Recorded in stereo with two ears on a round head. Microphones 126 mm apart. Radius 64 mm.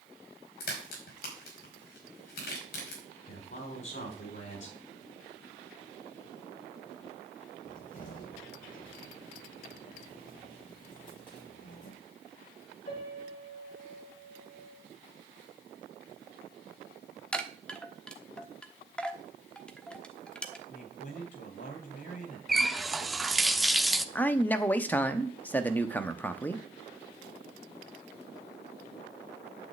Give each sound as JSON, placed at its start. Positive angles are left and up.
{"t": 0.6, "sound": "a crack", "side_deg": 70, "distance_m": 5.0}
{"t": 3.3, "sound": "a man speaking", "side_deg": 60, "distance_m": 6.5}
{"t": 7.7, "sound": "a cupboard door", "side_deg": 65, "distance_m": 5.5}
{"t": 12.9, "sound": "a piano", "side_deg": 55, "distance_m": 5.0}
{"t": 17.3, "sound": "a chime", "side_deg": 5, "distance_m": 1.0}
{"t": 20.7, "sound": "a man speaking", "side_deg": 55, "distance_m": 3.5}
{"t": 22.5, "sound": "a running tap", "side_deg": 0, "distance_m": 0.7}
{"t": 24.1, "sound": "a man speaking", "side_deg": 10, "distance_m": 1.0}